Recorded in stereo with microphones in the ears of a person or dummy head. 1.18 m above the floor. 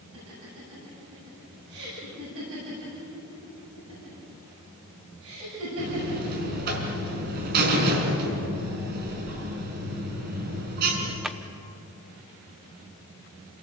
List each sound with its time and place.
0.1 s laughter: 75° right (ahead or behind), 8.5 m
5.8 s a buzzer: 55° right (ahead or behind), 5 m
11.2 s a drawer: centre (ahead or behind), 0.8 m